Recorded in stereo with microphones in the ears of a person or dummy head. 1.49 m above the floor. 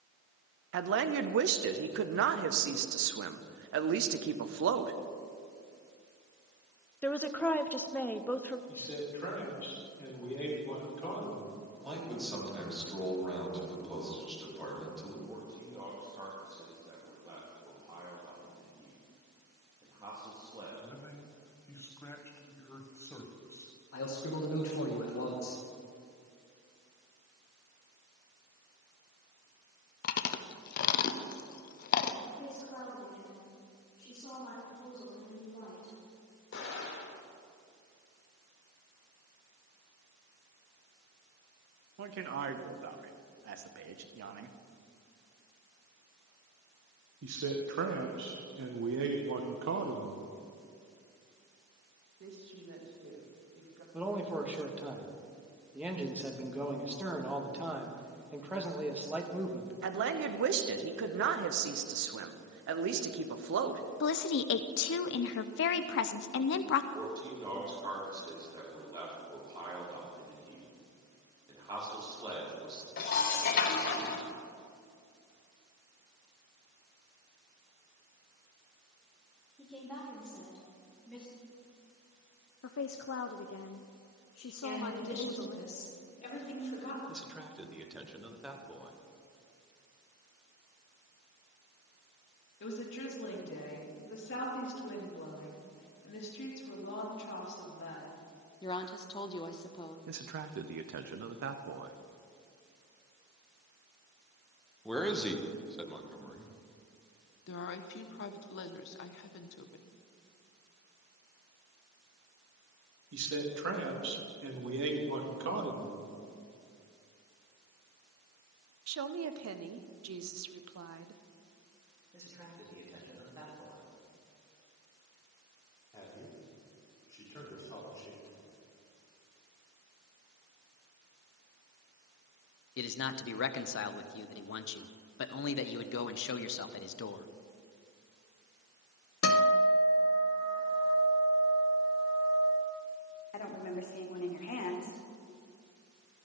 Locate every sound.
0.7 s a woman speaking: 60° right (ahead or behind), 0.6 m
7.0 s a woman speaking: 5° left (ahead or behind), 0.6 m
8.7 s a man speaking: 10° left (ahead or behind), 5 m
11.8 s a man speaking: 5° right (ahead or behind), 3.5 m
15.3 s a man speaking: 20° right (ahead or behind), 1.8 m
20.8 s a man speaking: 15° left (ahead or behind), 1.4 m
23.9 s a man speaking: 80° left, 1.2 m
30.0 s chewing: 55° left (ahead or behind), 0.5 m
32.2 s a woman speaking: 20° left (ahead or behind), 4 m
36.5 s an explosion: 70° left (ahead or behind), 2.5 m
42.0 s a man speaking: 55° right (ahead or behind), 0.6 m
47.2 s a man speaking: 75° right (ahead or behind), 0.9 m
52.2 s a woman speaking: 65° right (ahead or behind), 2 m
53.9 s a man speaking: 5° right (ahead or behind), 1.3 m
59.8 s a woman speaking: 65° right (ahead or behind), 0.9 m
64.0 s a woman speaking: 70° left (ahead or behind), 0.5 m
66.9 s a man speaking: 25° right (ahead or behind), 3.5 m
73.0 s dishes clattering: 45° left (ahead or behind), 0.7 m
79.6 s a woman speaking: 5° left (ahead or behind), 2.5 m
82.6 s a woman speaking: 75° left (ahead or behind), 0.5 m
84.6 s a woman speaking: 40° left (ahead or behind), 4 m
87.1 s a man speaking: 5° right (ahead or behind), 1.0 m
92.6 s a woman speaking: 70° left (ahead or behind), 2.5 m
98.6 s a woman speaking: 30° left (ahead or behind), 0.9 m
100.1 s a man speaking: 55° right (ahead or behind), 0.6 m
104.8 s a man speaking: 5° left (ahead or behind), 1.1 m
107.5 s a woman speaking: 70° left (ahead or behind), 0.7 m
113.1 s a man speaking: 75° right (ahead or behind), 1.7 m
118.9 s a woman speaking: 90° right, 0.7 m
122.1 s a man speaking: 15° right (ahead or behind), 3.5 m
125.9 s a man speaking: 20° left (ahead or behind), 3.5 m
132.8 s a man speaking: 70° left (ahead or behind), 0.6 m
139.2 s a guitar: 80° left, 1.9 m
143.3 s a woman speaking: 50° left (ahead or behind), 1.2 m